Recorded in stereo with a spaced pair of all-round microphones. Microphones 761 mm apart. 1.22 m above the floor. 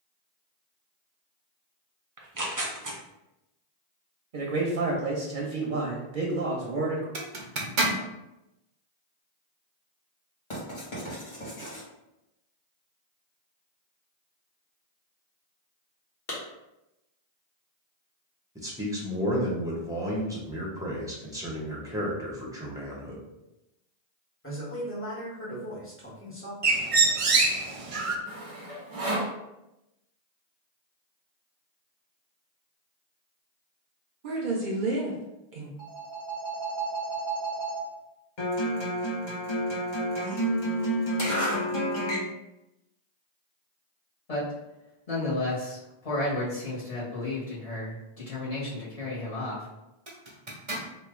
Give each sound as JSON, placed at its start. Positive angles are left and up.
{"t": 2.2, "sound": "tearing paper", "side_deg": -25, "distance_m": 0.6}
{"t": 4.3, "sound": "a man speaking", "side_deg": -85, "distance_m": 1.0}
{"t": 7.2, "sound": "a zipper", "side_deg": -80, "distance_m": 0.9}
{"t": 10.5, "sound": "writing", "side_deg": 75, "distance_m": 1.9}
{"t": 16.3, "sound": "a clap", "side_deg": 70, "distance_m": 1.2}
{"t": 18.6, "sound": "a man speaking", "side_deg": -5, "distance_m": 0.7}
{"t": 24.4, "sound": "a man speaking", "side_deg": 15, "distance_m": 1.3}
{"t": 26.6, "sound": "a bird", "side_deg": -50, "distance_m": 0.5}
{"t": 28.3, "sound": "sawing", "side_deg": -45, "distance_m": 0.9}
{"t": 34.2, "sound": "a woman speaking", "side_deg": -75, "distance_m": 0.8}
{"t": 35.8, "sound": "a phone ringing", "side_deg": 80, "distance_m": 1.7}
{"t": 38.4, "sound": "a guitar", "side_deg": 65, "distance_m": 1.5}
{"t": 41.2, "sound": "a zipper", "side_deg": 20, "distance_m": 1.3}
{"t": 44.3, "sound": "a man speaking", "side_deg": 50, "distance_m": 1.6}
{"t": 50.1, "sound": "a zipper", "side_deg": -45, "distance_m": 1.2}